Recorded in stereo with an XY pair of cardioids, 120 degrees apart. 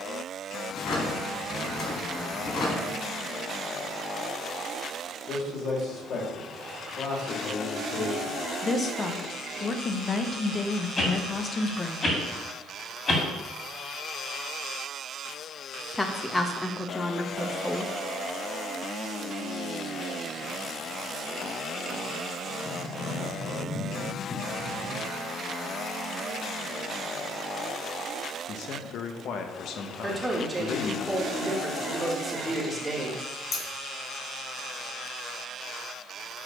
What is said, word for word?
Just as I suspected. This thought, working night and day in Kenneth Austin's brain. Patsy asked Uncle John reproachfully. He sat very quiet for some time. Her tone changed to be cold and different from most of Seville's days.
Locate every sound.
0.7 s a drawer: 65° left, 3.5 m
5.3 s a man speaking: 55° left, 3 m
8.6 s a woman speaking: 35° left, 1.0 m
11.0 s a whoosh: 30° left, 2.5 m
15.9 s a woman speaking: 15° left, 1.2 m
22.6 s a sliding door: 35° left, 1.2 m
28.5 s a man speaking: 65° left, 1.1 m
30.0 s a man speaking: 10° right, 2 m
33.5 s scissors: 40° left, 1.4 m